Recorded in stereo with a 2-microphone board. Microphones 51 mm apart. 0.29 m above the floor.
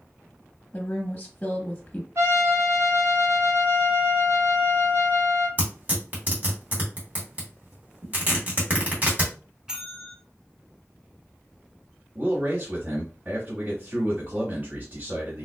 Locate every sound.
0.7 s a woman speaking: 20° left (ahead or behind), 1.0 m
2.1 s a trumpet: 60° right (ahead or behind), 1.5 m
5.6 s tearing paper: 35° right (ahead or behind), 1.8 m
9.7 s a bell: 15° right (ahead or behind), 0.8 m
12.2 s a man speaking: 40° right (ahead or behind), 1.3 m